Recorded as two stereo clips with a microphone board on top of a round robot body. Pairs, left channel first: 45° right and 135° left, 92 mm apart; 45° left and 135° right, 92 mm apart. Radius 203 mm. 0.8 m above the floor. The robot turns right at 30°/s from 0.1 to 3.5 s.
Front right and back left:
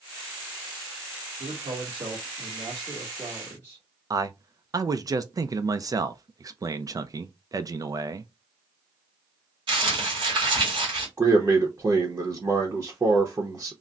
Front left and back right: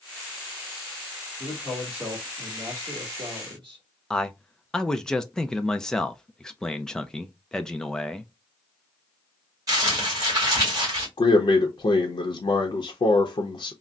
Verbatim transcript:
He would call himself a master of flowers. I I was just thinking of myself, explained Chunky, edging away. Graham made it plain that his mind was far from the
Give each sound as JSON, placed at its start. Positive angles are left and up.
{"t": 1.4, "sound": "a man speaking", "azimuth_deg": 135, "distance_m": 1.3}
{"t": 4.1, "sound": "a man speaking", "azimuth_deg": 125, "distance_m": 0.5}
{"t": 9.7, "sound": "crumpling", "azimuth_deg": 175, "distance_m": 1.9}
{"t": 11.2, "sound": "a man speaking", "azimuth_deg": 70, "distance_m": 0.7}